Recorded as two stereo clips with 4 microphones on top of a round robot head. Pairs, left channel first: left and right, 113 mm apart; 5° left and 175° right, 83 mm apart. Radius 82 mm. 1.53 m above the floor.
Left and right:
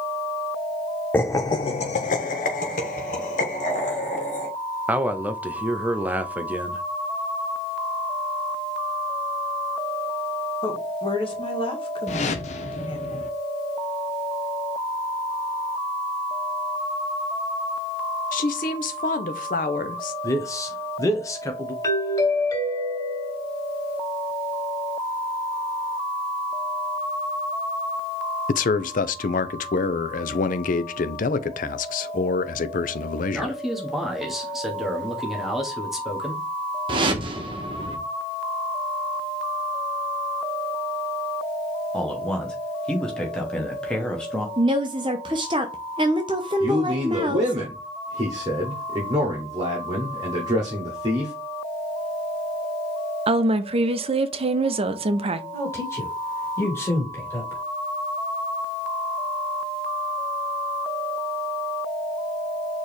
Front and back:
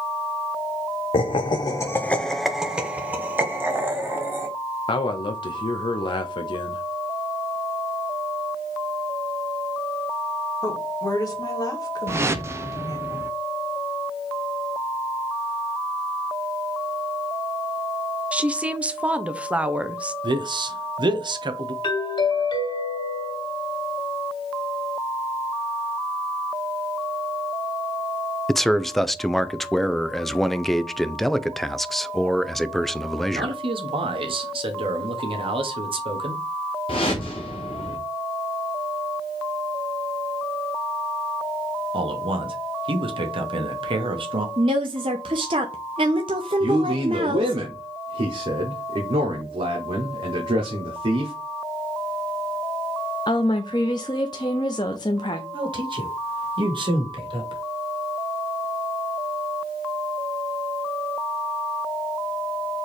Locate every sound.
1.1 s laughter: 15° left, 0.6 m; by 4.5 s 125° left, 1.9 m
4.9 s a man speaking: 15° right, 0.6 m
10.6 s a woman speaking: 45° left, 1.7 m
12.1 s a whoosh: 125° left, 0.7 m
18.3 s a woman speaking: 110° left, 0.6 m
20.2 s a man speaking: 160° left, 1.0 m
21.8 s a doorbell: 30° left, 2.5 m
28.5 s a man speaking: 95° left, 0.5 m
33.3 s a man speaking: 175° right, 1.2 m
36.9 s a whoosh: 50° right, 0.9 m
41.9 s a man speaking: 175° left, 1.3 m
44.6 s a woman speaking: 145° right, 0.5 m
46.6 s a man speaking: 150° right, 1.1 m
53.3 s a woman speaking: 50° right, 0.6 m
55.5 s a man speaking: 165° left, 2.0 m